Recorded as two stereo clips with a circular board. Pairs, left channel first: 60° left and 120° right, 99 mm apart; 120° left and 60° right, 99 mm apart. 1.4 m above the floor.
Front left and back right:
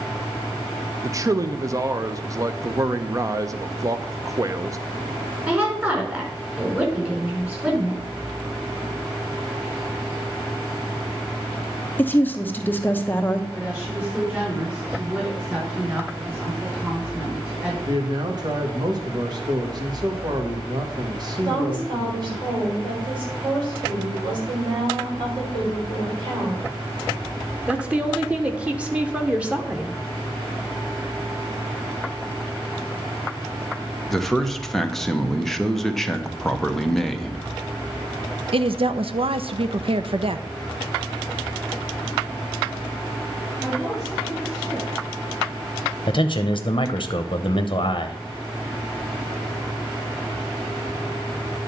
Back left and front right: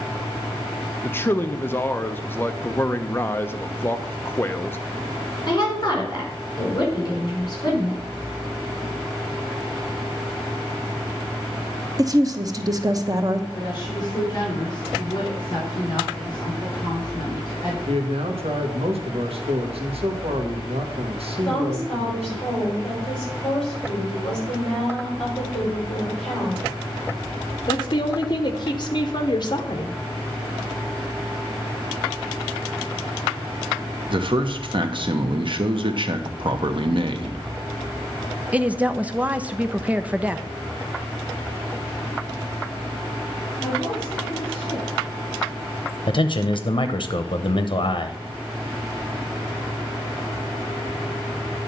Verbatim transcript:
The trilling of his R's was like the whirring rise of a flock of quails. I hadn't thought of that, but it would be dangerous, wouldn't it? It's useless to discuss that, Arthur. But if she was so generous, he would accept enough of his Uncle Tom's money to Edward. We have now tried most of our stores, and so far we've not been a single... Tom's found told that his first food was the man of the thirty-four account. That's the only thing that keeps me from your side. The first facsimile shows a check properly made. It is doubtless wise to be prepared for death. Attention is the microscope of the mental eye.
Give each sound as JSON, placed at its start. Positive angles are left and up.
{"t": 1.0, "sound": "a man speaking", "azimuth_deg": -175, "distance_m": 0.7}
{"t": 5.5, "sound": "a woman speaking", "azimuth_deg": 170, "distance_m": 4.5}
{"t": 12.0, "sound": "a woman speaking", "azimuth_deg": -10, "distance_m": 1.0}
{"t": 13.5, "sound": "a woman speaking", "azimuth_deg": 165, "distance_m": 4.0}
{"t": 17.9, "sound": "a man speaking", "azimuth_deg": -75, "distance_m": 1.8}
{"t": 21.4, "sound": "a woman speaking", "azimuth_deg": -160, "distance_m": 5.5}
{"t": 27.7, "sound": "a woman speaking", "azimuth_deg": 165, "distance_m": 1.2}
{"t": 34.1, "sound": "a man speaking", "azimuth_deg": -25, "distance_m": 1.0}
{"t": 38.5, "sound": "a woman speaking", "azimuth_deg": -135, "distance_m": 0.6}
{"t": 43.6, "sound": "a woman speaking", "azimuth_deg": 160, "distance_m": 3.0}
{"t": 46.1, "sound": "a man speaking", "azimuth_deg": 90, "distance_m": 0.7}